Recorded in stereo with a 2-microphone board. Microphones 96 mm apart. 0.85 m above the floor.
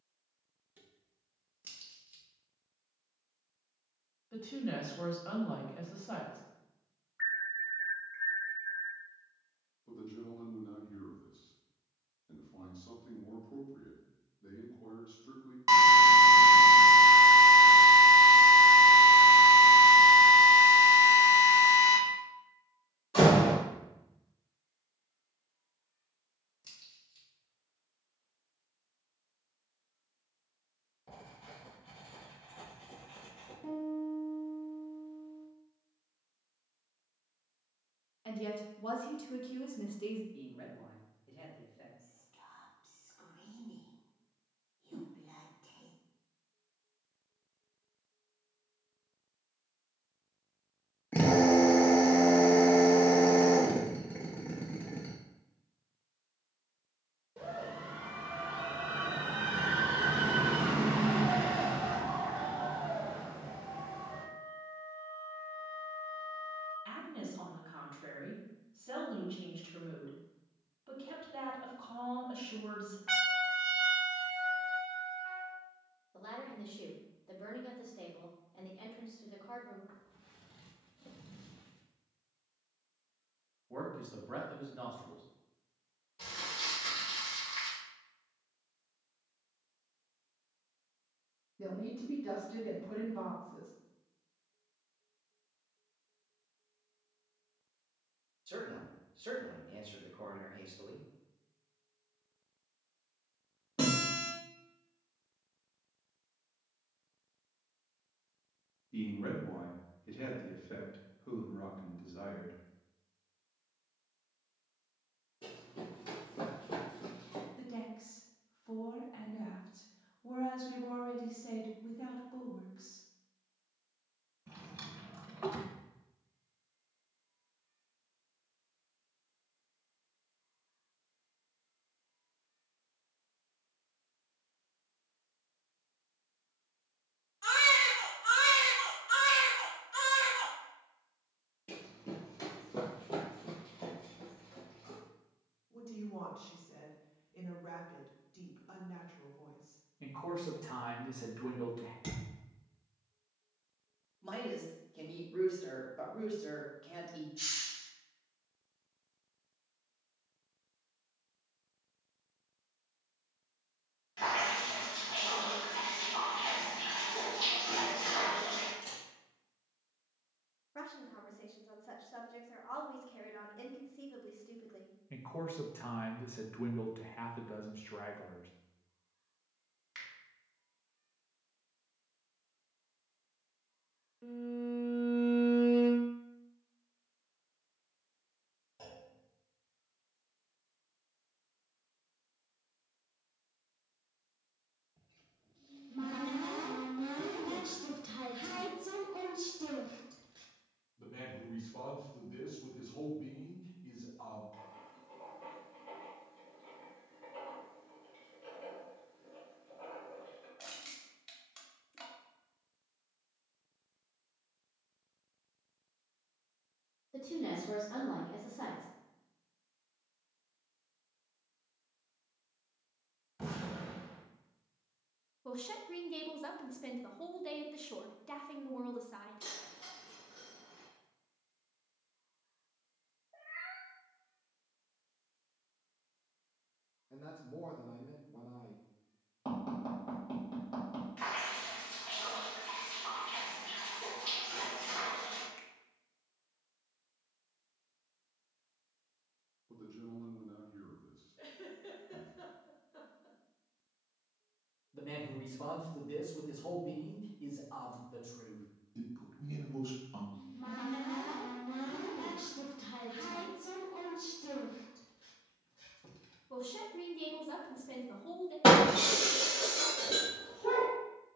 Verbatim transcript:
The two nests were as unlike as the sites. But the gentlemen would not hear of this, and to find something more appropriate, they inquired strictly. And yet, was he to accuse Miss Daisy? Being red wine, it had the effect. Stop screaming. You blood taste. Agnes, on the contrary, seldom changed her mood, but kept that of calm, assured. The ladder in the chute, the burning of the stable, and the entrance to the card room. Work is the breath of his nostrils. They'll need to be dusted and put in boxes. Certainly, certainly, answered the coroner hastily. Being red wine, it had the effect Höllenrachen desired. The decks, fore and aft, were, as we've already said, without bulwarks. What do you want? She said, in a rapid, deep, unnatural voice. In course of time, this had dwindled to... Midas can eat Rooster, but Rooster can't eat... Russian conversations on such subjects are always carried on inconceivably stupidly. In course of time, this had dwindled to half a dozen stragglers. Meier, mit Stifthalter. Heizung und Stift. The man who responds to this with his whole being is, um... The two nests were as unlike as the sites. We'll shut Green Gables up and spend the whole day at the shore, daffing the world aside. And that's more than I meant when I... But the gentleman would not hear of this. The man who responds to this with his whole being is of the truth. It put me in the most... Um... Meier, mit Stifthalter. Heizung und Stift. We'll shut Green Gables up and spend the whole day...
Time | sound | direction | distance
0.8 | a crack | 20° right (ahead or behind) | 0.7 m
4.3 | a woman speaking | 20° left (ahead or behind) | 1.1 m
7.2 | an alarm | 5° right (ahead or behind) | 1.5 m
9.9 | a man speaking | 55° left (ahead or behind) | 1.3 m
15.7 | a drill | 35° right (ahead or behind) | 0.5 m
23.1 | a door slam | 70° left (ahead or behind) | 1.6 m
26.6 | a crack | 55° left (ahead or behind) | 1.2 m
31.1 | writing | 80° left | 1.6 m
33.6 | a piano | 20° left (ahead or behind) | 0.9 m
38.2 | a woman speaking | 65° left (ahead or behind) | 0.7 m
40.3 | a man speaking | 60° left (ahead or behind) | 1.5 m
42.0 | whispering | centre (ahead or behind) | 1.1 m
44.9 | a whoosh | 55° right (ahead or behind) | 0.5 m
51.1 | a drill | 20° left (ahead or behind) | 0.6 m
57.4 | a scream | 10° right (ahead or behind) | 1.0 m
64.1 | a flute | 45° left (ahead or behind) | 0.9 m
66.8 | a woman speaking | 55° right (ahead or behind) | 1.0 m
73.1 | a trumpet | centre (ahead or behind) | 0.9 m
76.1 | a woman speaking | 60° left (ahead or behind) | 1.9 m
79.9 | footsteps | 60° left (ahead or behind) | 1.7 m
83.7 | a man speaking | 15° right (ahead or behind) | 1.2 m
86.2 | crumpling | 85° left | 1.5 m
91.6 | a woman speaking | 20° left (ahead or behind) | 1.5 m
98.5 | a man speaking | 55° right (ahead or behind) | 0.9 m
103.8 | a guitar | 50° left (ahead or behind) | 1.3 m
108.9 | a man speaking | 55° left (ahead or behind) | 1.2 m
115.4 | running footsteps | 60° left (ahead or behind) | 1.9 m
117.6 | a woman speaking | 45° left (ahead or behind) | 1.3 m
124.5 | a drawer | 25° right (ahead or behind) | 0.9 m
137.4 | a baby crying | 40° left (ahead or behind) | 0.9 m
141.7 | running footsteps | 15° left (ahead or behind) | 0.9 m
145.7 | a woman speaking | 80° left | 1.5 m
150.0 | a man speaking | 45° left (ahead or behind) | 1.1 m
152.0 | a thud | 60° left (ahead or behind) | 1.2 m
154.2 | a woman speaking | 5° left (ahead or behind) | 1.1 m
157.4 | a hiss | 75° left (ahead or behind) | 1.4 m
164.2 | dripping | 50° left (ahead or behind) | 1.3 m
168.8 | a camera shutter | 75° left (ahead or behind) | 1.7 m
170.8 | a woman speaking | 30° left (ahead or behind) | 0.8 m
175.1 | a man speaking | 25° left (ahead or behind) | 0.5 m
179.9 | a finger snap | 5° right (ahead or behind) | 1.1 m
184.2 | a violin | 5° right (ahead or behind) | 0.5 m
188.8 | a clunk | 40° left (ahead or behind) | 1.8 m
195.0 | a cupboard door | 50° right (ahead or behind) | 0.6 m
201.0 | a man speaking | 55° left (ahead or behind) | 1.9 m
204.5 | writing | 30° left (ahead or behind) | 1.7 m
210.6 | crushing | 5° left (ahead or behind) | 0.8 m
217.1 | a woman speaking | 40° left (ahead or behind) | 1.4 m
223.4 | an explosion | centre (ahead or behind) | 1.3 m
225.4 | a woman speaking | 10° left (ahead or behind) | 0.5 m
229.4 | keys jangling | 60° left (ahead or behind) | 1.3 m
233.3 | a cat meowing | 75° left (ahead or behind) | 1.3 m
237.1 | a man speaking | 20° left (ahead or behind) | 0.7 m
239.4 | tapping | 50° left (ahead or behind) | 1.4 m
241.2 | dripping | 15° left (ahead or behind) | 0.8 m
245.6 | a finger snap | 30° left (ahead or behind) | 0.5 m
249.7 | a man speaking | 40° right (ahead or behind) | 0.6 m
251.4 | a giggle | 30° left (ahead or behind) | 1.4 m
254.9 | a man speaking | 30° left (ahead or behind) | 1.7 m
258.9 | a man speaking | 40° right (ahead or behind) | 0.9 m
260.3 | a cupboard door | 65° left (ahead or behind) | 1.0 m
266.5 | a woman speaking | 70° left (ahead or behind) | 1.7 m
268.6 | breaking glass | 70° left (ahead or behind) | 1.5 m